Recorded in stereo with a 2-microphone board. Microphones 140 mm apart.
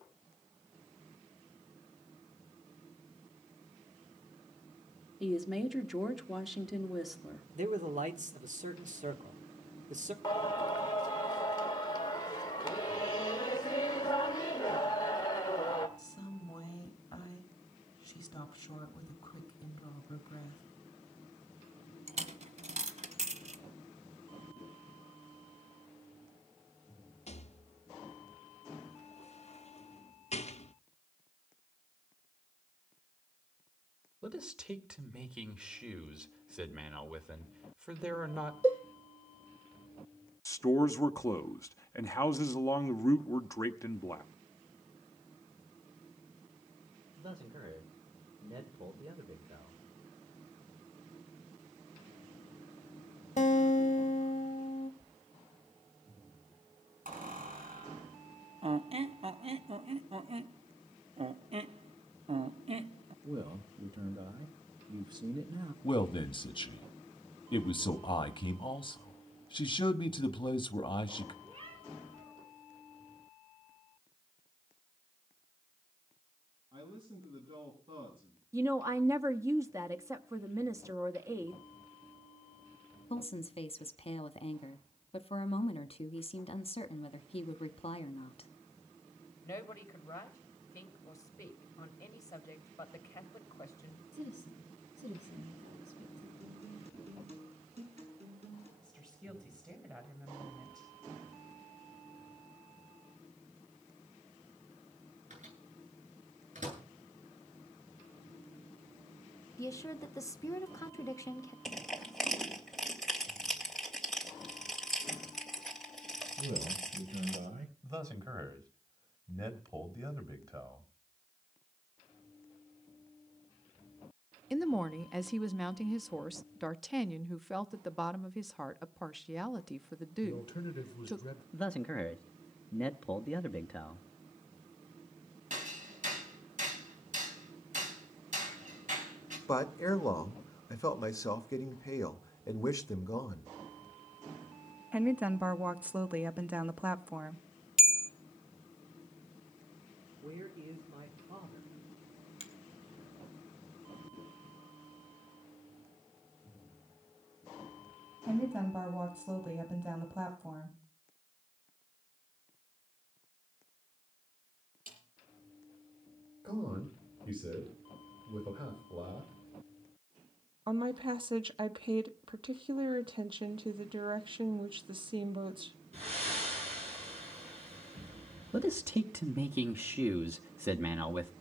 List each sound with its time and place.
5.2 s a woman speaking: centre (ahead or behind), 1.8 m
7.5 s a man speaking: 65° right (ahead or behind), 1.5 m
10.2 s singing: 30° left (ahead or behind), 1.8 m
16.0 s a woman speaking: 30° left (ahead or behind), 3.5 m
22.1 s a dropped coin: 55° right (ahead or behind), 1.2 m
27.3 s a rattle: 50° left (ahead or behind), 0.6 m
34.2 s a man speaking: 5° right (ahead or behind), 1.9 m
38.6 s a cowbell: 15° right (ahead or behind), 4.5 m
40.5 s a man speaking: 20° left (ahead or behind), 0.7 m
47.2 s a man speaking: 35° right (ahead or behind), 2 m
53.4 s a guitar: 60° left (ahead or behind), 1.0 m
55.0 s a squeak: 85° right, 4 m
58.6 s a squeak: 45° right (ahead or behind), 0.5 m
63.2 s a man speaking: 35° right (ahead or behind), 1.2 m
65.8 s a man speaking: 35° left (ahead or behind), 1.0 m
71.4 s a cat meowing: 40° right (ahead or behind), 4.5 m
76.7 s a man speaking: 35° right (ahead or behind), 5.5 m
78.5 s a woman speaking: 25° right (ahead or behind), 0.8 m
83.1 s a woman speaking: 45° left (ahead or behind), 1.1 m
89.4 s a woman speaking: 25° left (ahead or behind), 2.5 m
94.1 s a woman speaking: 60° right (ahead or behind), 5.5 m
96.4 s a guitar: 50° right (ahead or behind), 6.5 m
98.8 s a woman speaking: 25° right (ahead or behind), 3.5 m
105.3 s a microwave: 60° right (ahead or behind), 9 m
109.6 s a woman speaking: 20° left (ahead or behind), 0.8 m
111.7 s crushing: centre (ahead or behind), 3.5 m
116.4 s a man speaking: 65° right (ahead or behind), 3 m
117.8 s a man speaking: 25° right (ahead or behind), 3 m
124.5 s a woman speaking: centre (ahead or behind), 0.5 m
130.2 s a man speaking: 35° left (ahead or behind), 3 m
131.5 s a man speaking: 10° left (ahead or behind), 0.5 m
135.5 s hammering: 65° right (ahead or behind), 4.5 m
139.5 s a man speaking: 25° left (ahead or behind), 1.0 m
144.9 s a woman speaking: 10° right (ahead or behind), 0.7 m
147.8 s a bell: 5° right (ahead or behind), 1.1 m
150.2 s a man speaking: 35° right (ahead or behind), 1.8 m
152.4 s a finger snap: 45° right (ahead or behind), 2.5 m
158.2 s a woman speaking: 15° right (ahead or behind), 4.5 m
164.9 s a snare drum: 85° right, 8.5 m
166.4 s a man speaking: 35° right (ahead or behind), 4 m
170.7 s a woman speaking: 40° right (ahead or behind), 0.9 m
175.9 s breathing: 50° right (ahead or behind), 8.5 m
178.5 s a man speaking: 20° right (ahead or behind), 0.8 m